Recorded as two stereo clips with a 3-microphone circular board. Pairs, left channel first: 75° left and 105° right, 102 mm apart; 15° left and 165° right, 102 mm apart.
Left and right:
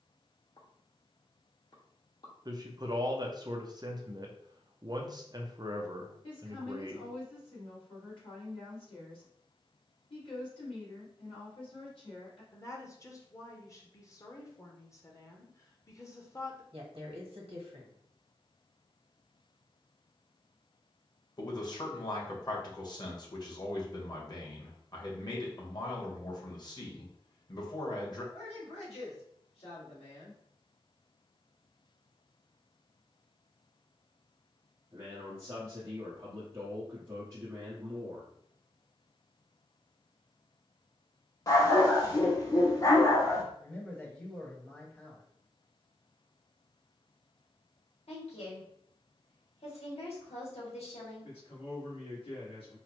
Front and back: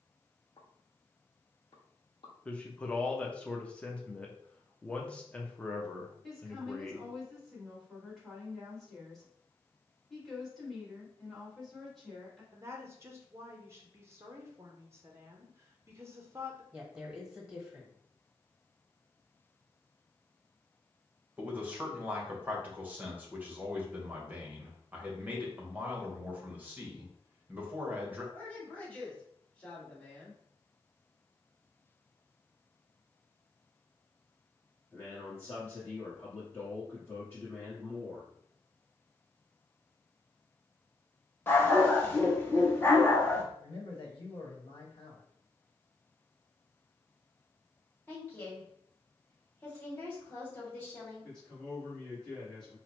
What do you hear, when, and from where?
0.6 s a pop: 45° left, 0.9 m
2.5 s a man speaking: 60° right, 0.6 m
6.2 s a woman speaking: 105° left, 1.7 m
12.5 s a woman speaking: 130° left, 0.7 m
16.7 s a woman speaking: 85° right, 1.2 m
21.4 s a man speaking: 120° left, 1.2 m
28.3 s a man speaking: 90° left, 1.7 m
34.9 s a man speaking: 45° right, 0.9 m
41.5 s a dog barking: 65° left, 0.8 m
43.6 s a man speaking: straight ahead, 1.2 m
48.1 s a woman speaking: 85° left, 1.8 m
51.2 s a man speaking: 100° left, 1.7 m